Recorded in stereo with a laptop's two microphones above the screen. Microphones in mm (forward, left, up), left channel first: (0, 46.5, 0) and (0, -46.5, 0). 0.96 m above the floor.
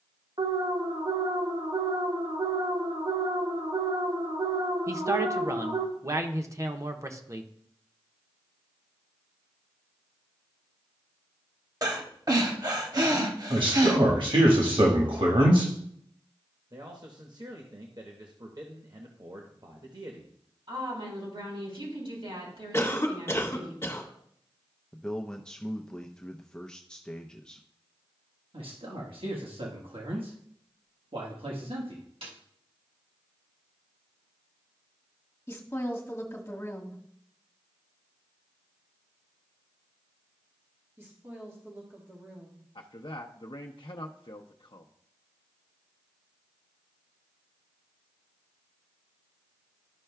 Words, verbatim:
He started to run, wagging his tail more briskly. My stars, here's a sudden clearance. The bill went smoothly through the first stages. He spoils the look of the room. He spoils the look of the room. After that, the rain cannot fail to come.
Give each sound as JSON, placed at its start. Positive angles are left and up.
{"t": 0.4, "sound": "an alarm", "side_deg": -55, "distance_m": 0.8}
{"t": 4.9, "sound": "a man speaking", "side_deg": -30, "distance_m": 0.6}
{"t": 11.8, "sound": "breathing", "side_deg": -45, "distance_m": 0.9}
{"t": 13.5, "sound": "a man speaking", "side_deg": -60, "distance_m": 1.3}
{"t": 16.7, "sound": "a man speaking", "side_deg": -45, "distance_m": 0.9}
{"t": 20.7, "sound": "a woman speaking", "side_deg": -65, "distance_m": 3.5}
{"t": 22.7, "sound": "a cough", "side_deg": 25, "distance_m": 1.7}
{"t": 24.9, "sound": "a man speaking", "side_deg": 10, "distance_m": 0.5}
{"t": 28.5, "sound": "a man speaking", "side_deg": -70, "distance_m": 1.2}
{"t": 32.2, "sound": "a snare drum", "side_deg": -90, "distance_m": 2.0}
{"t": 35.5, "sound": "a woman speaking", "side_deg": 25, "distance_m": 1.7}
{"t": 41.0, "sound": "a woman speaking", "side_deg": -25, "distance_m": 1.8}
{"t": 42.8, "sound": "a man speaking", "side_deg": 60, "distance_m": 0.5}